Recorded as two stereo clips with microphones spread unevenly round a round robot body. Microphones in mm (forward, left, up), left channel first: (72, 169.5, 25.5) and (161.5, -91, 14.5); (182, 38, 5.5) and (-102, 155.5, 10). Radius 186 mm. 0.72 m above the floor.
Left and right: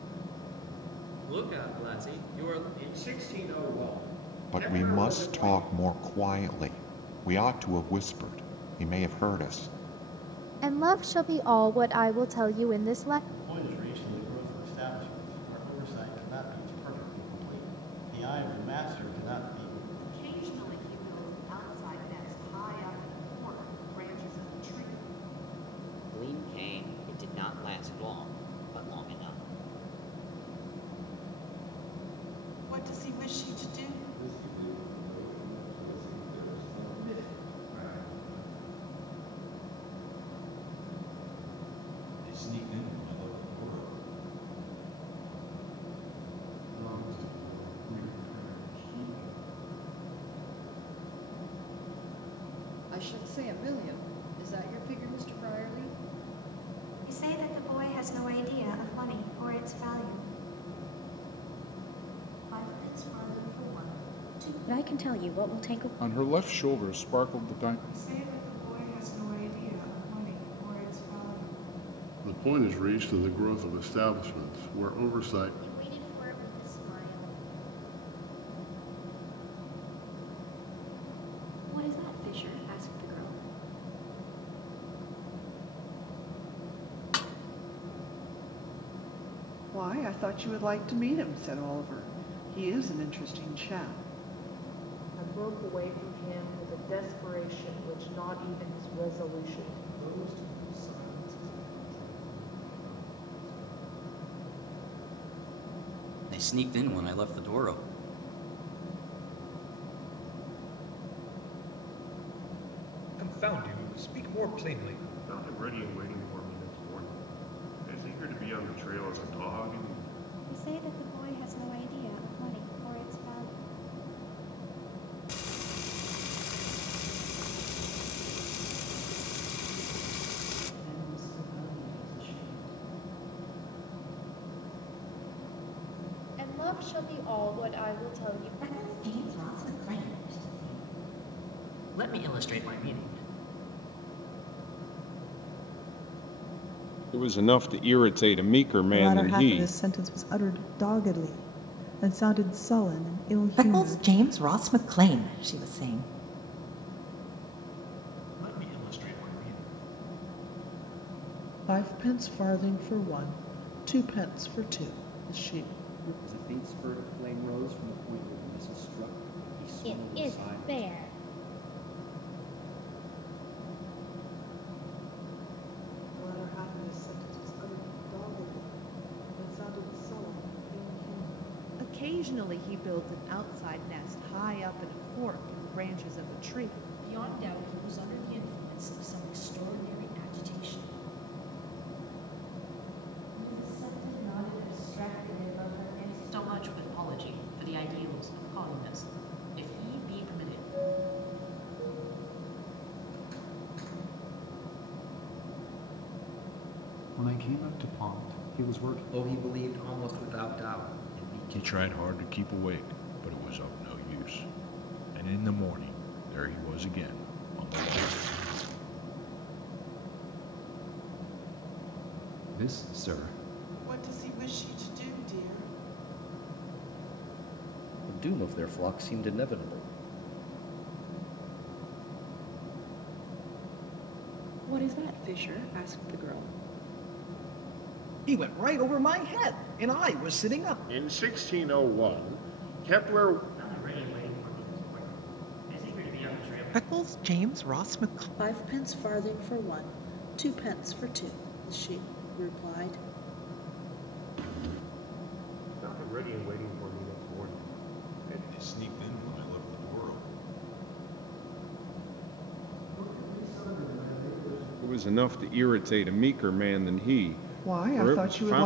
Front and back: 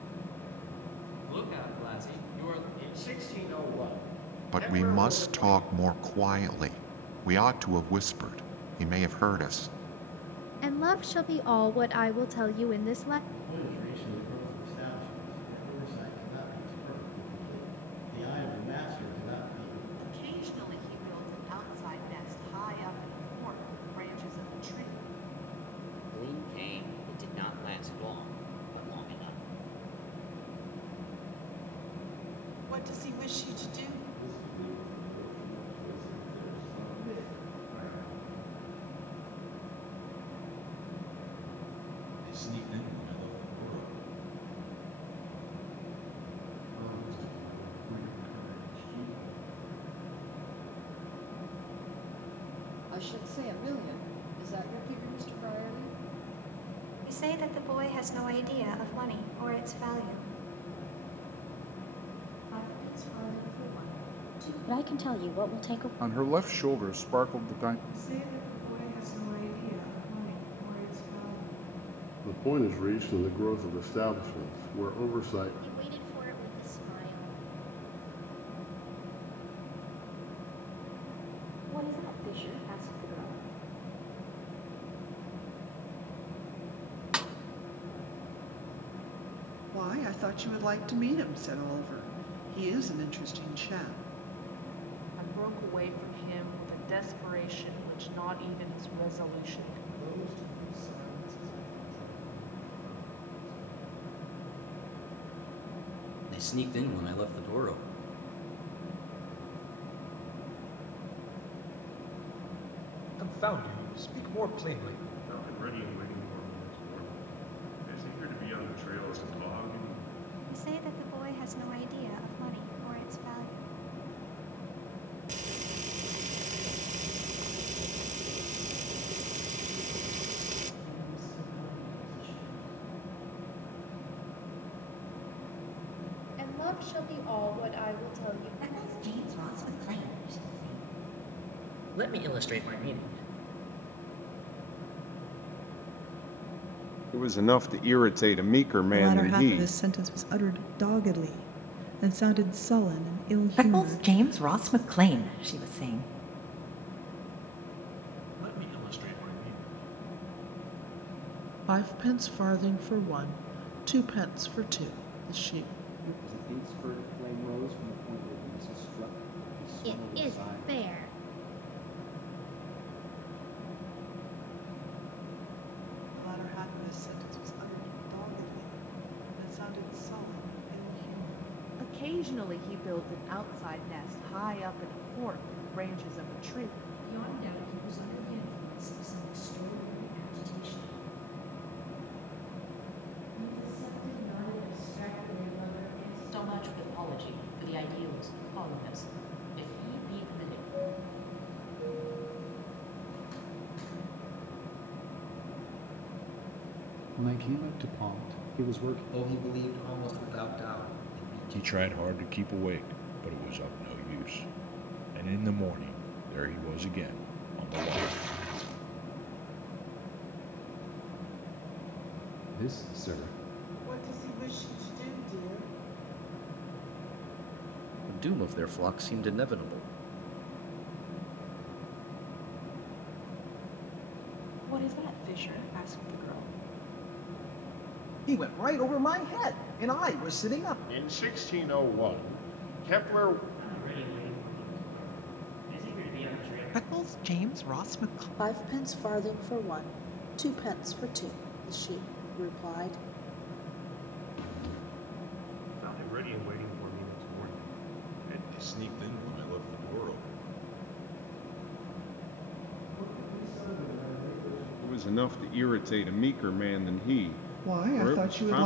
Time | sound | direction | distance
1.2 | a woman speaking | 30° right | 3.5 m
2.8 | a man speaking | 15° right | 7.5 m
4.5 | a man speaking | 170° left | 0.5 m
10.6 | a woman speaking | 5° right | 0.5 m
13.3 | a man speaking | 90° right | 4.5 m
20.0 | a woman speaking | 155° left | 6 m
26.1 | a man speaking | 40° left | 1.9 m
32.7 | a woman speaking | 130° left | 3 m
34.1 | a man speaking | 65° right | 10 m
37.0 | a man speaking | 120° right | 8 m
42.2 | a man speaking | 145° right | 4.5 m
46.8 | a man speaking | 140° right | 7.5 m
52.9 | a woman speaking | 130° right | 1.8 m
57.0 | a woman speaking | 155° left | 3 m
62.5 | a woman speaking | 70° right | 6 m
64.7 | a woman speaking | 50° left | 1.8 m
66.0 | a man speaking | 85° left | 0.6 m
67.9 | a woman speaking | 80° right | 8.5 m
72.2 | a man speaking | 105° right | 1.4 m
75.6 | a woman speaking | 150° left | 3 m
81.7 | a woman speaking | 120° right | 2.5 m
87.1 | a snare drum | 70° left | 1.0 m
89.7 | a woman speaking | 155° right | 1.3 m
95.2 | a woman speaking | 170° right | 2.0 m
99.9 | a man speaking | 130° right | 4 m
106.3 | a man speaking | 75° right | 1.4 m
113.2 | a man speaking | 55° left | 4 m
115.2 | a man speaking | 25° left | 8 m
120.5 | a woman speaking | straight behind | 1.5 m
125.3 | frying | 90° left | 1.0 m
130.8 | a woman speaking | 20° left | 9 m
136.4 | a woman speaking | 45° left | 3 m
138.6 | a woman speaking | 155° right | 5 m
142.0 | a man speaking | 105° left | 3.5 m
147.1 | a man speaking | 50° left | 0.5 m
148.9 | a woman speaking | 175° right | 0.7 m
153.6 | a woman speaking | 120° right | 1.0 m
158.4 | a man speaking | 135° left | 3.5 m
161.7 | a woman speaking | 155° left | 1.0 m
166.2 | a man speaking | 125° right | 1.4 m
169.8 | a woman speaking | 170° left | 0.7 m
176.2 | a woman speaking | 170° right | 2.5 m
181.8 | a woman speaking | 115° right | 0.6 m
187.0 | a woman speaking | 80° right | 3 m
193.4 | a woman speaking | 95° right | 5.5 m
196.3 | a woman speaking | 45° right | 5 m
200.7 | a chime | 15° right | 7.5 m
207.2 | a man speaking | 100° left | 1.2 m
209.1 | a man speaking | 15° left | 8 m
211.5 | a man speaking | 100° left | 0.8 m
217.7 | tearing paper | 115° right | 0.8 m
222.6 | a man speaking | 85° right | 0.9 m
223.9 | a woman speaking | 105° right | 2.5 m
228.1 | a man speaking | 155° left | 0.8 m
234.7 | a woman speaking | 20° right | 1.9 m
238.3 | a man speaking | 90° right | 0.9 m
240.9 | a man speaking | 40° right | 1.6 m
243.5 | a man speaking | 125° right | 8 m
246.7 | a woman speaking | 40° right | 0.6 m
248.4 | a woman speaking | 55° left | 1.9 m
254.4 | breathing | 50° right | 1.4 m
255.7 | a man speaking | 150° right | 1.8 m
258.5 | a man speaking | 120° left | 3 m
263.0 | a man speaking | 40° right | 6.5 m
264.8 | a man speaking | 50° right | 0.6 m
267.6 | a woman speaking | 160° right | 1.2 m